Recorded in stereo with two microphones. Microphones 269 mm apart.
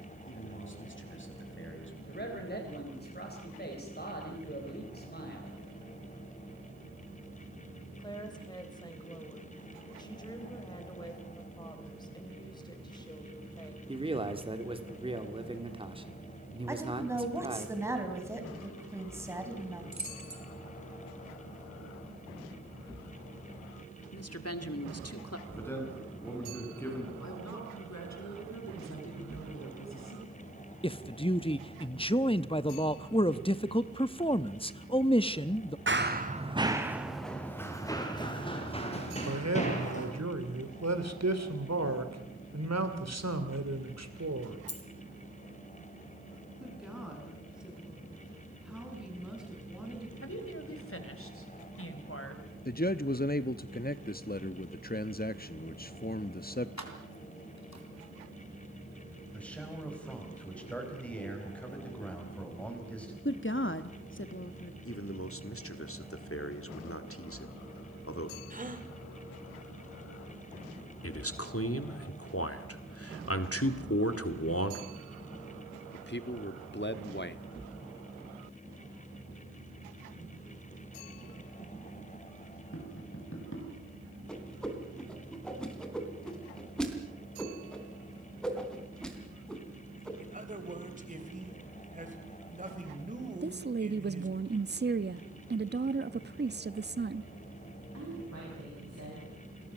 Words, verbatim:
even the most mischievous of the fairies. The Reverend Edwin's frosty face thawed into a bleak smile. Clara's head sank lower. She drew her hand away from her father's and used it to shield her face. He realized that it was the real, living Natasha. He was I don't not know surprised. What's the matter with it, the queen said in a Mister Benjamin was too clever. But then, woman had given... I will not congratulate her because I didn't know he was a son. If the duty enjoined by the law were of difficult performance, omission... The For heaven, I adjure you, let us disembark and mount the summit and explore. Good God, said the woman. How he must have wanted it. Have you nearly finished? He inquired. The judge was unable to connect this letter with the transaction which formed the subject. A shower of frogs which darted the air and covered the ground for a long distance. Good God, said Wilfred. Even the most mischievous of the fairies would not tease it, although... It is clean and quiet. I'm too poor to want... The people were bled white. This lady was born in Syria and a daughter of a priest of the sun.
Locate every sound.
0.2 s a man speaking: 45° left (ahead or behind), 4 m
2.1 s a man speaking: 35° left (ahead or behind), 4 m
8.0 s a woman speaking: 15° left (ahead or behind), 4 m
13.9 s a man speaking: 20° right (ahead or behind), 2 m
16.7 s a woman speaking: 10° right (ahead or behind), 4 m
19.9 s keys jangling: 85° right, 3 m
24.1 s a woman speaking: 65° left (ahead or behind), 2 m
25.5 s a man speaking: 10° left (ahead or behind), 6 m
27.2 s a woman speaking: 85° left, 7.5 m
30.8 s a man speaking: 20° left (ahead or behind), 0.6 m
35.9 s running footsteps: 45° right (ahead or behind), 1.8 m; by 40.0 s 30° left (ahead or behind), 6.5 m
39.2 s a man speaking: 70° right (ahead or behind), 2.5 m
44.7 s a dropped coin: 60° left (ahead or behind), 2.5 m
46.6 s a woman speaking: 5° right (ahead or behind), 6 m
50.2 s a woman speaking: 55° left (ahead or behind), 3.5 m
52.6 s a man speaking: 35° left (ahead or behind), 0.5 m
56.8 s keys jangling: 85° left, 3 m
59.3 s a man speaking: 5° left (ahead or behind), 5 m
63.2 s a woman speaking: 45° left (ahead or behind), 0.9 m
64.8 s a man speaking: 55° left (ahead or behind), 1.7 m
68.5 s a gasp: 30° right (ahead or behind), 1.9 m
71.0 s a man speaking: 60° left (ahead or behind), 1.9 m
75.9 s a man speaking: 40° left (ahead or behind), 1.2 m
82.7 s tapping: 50° left (ahead or behind), 4 m
84.3 s a whoosh: centre (ahead or behind), 3 m
90.2 s a man speaking: 30° right (ahead or behind), 3 m
93.4 s a woman speaking: 40° right (ahead or behind), 0.6 m
97.9 s a woman speaking: 65° right (ahead or behind), 6 m